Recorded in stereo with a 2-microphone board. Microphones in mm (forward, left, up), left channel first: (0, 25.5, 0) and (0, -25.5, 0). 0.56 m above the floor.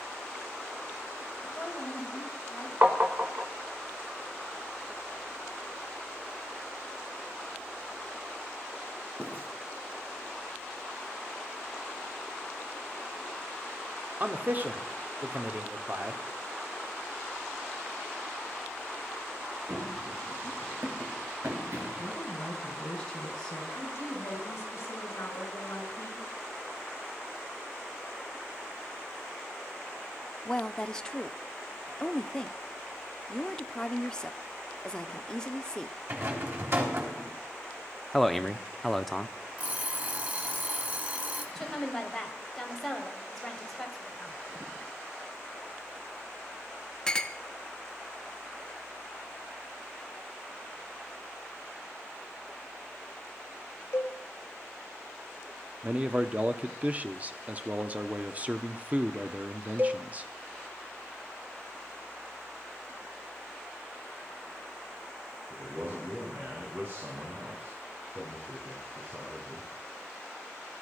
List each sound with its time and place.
1.4 s a woman speaking: 30° left (ahead or behind), 3.5 m; by 2.7 s 40° left (ahead or behind), 5 m
2.8 s tapping: 40° right (ahead or behind), 1.5 m
9.2 s writing: 45° right (ahead or behind), 6.5 m
14.2 s a man speaking: 35° right (ahead or behind), 1.8 m
19.7 s running footsteps: 55° right (ahead or behind), 1.0 m
22.0 s a woman speaking: 15° left (ahead or behind), 6 m
23.7 s a woman speaking: 55° left (ahead or behind), 6.5 m
30.4 s a woman speaking: 15° left (ahead or behind), 0.8 m
36.1 s a rattle: 50° right (ahead or behind), 4 m
38.1 s a man speaking: 5° left (ahead or behind), 0.8 m
39.6 s an alarm clock: 35° right (ahead or behind), 1.8 m
41.5 s a woman speaking: 5° left (ahead or behind), 3 m
47.1 s a clink: 15° left (ahead or behind), 0.9 m
53.9 s a cowbell: 60° left (ahead or behind), 1.3 m
55.8 s a man speaking: 30° right (ahead or behind), 1.0 m
59.8 s a cowbell: 40° right (ahead or behind), 0.7 m
65.5 s a man speaking: 45° right (ahead or behind), 4.5 m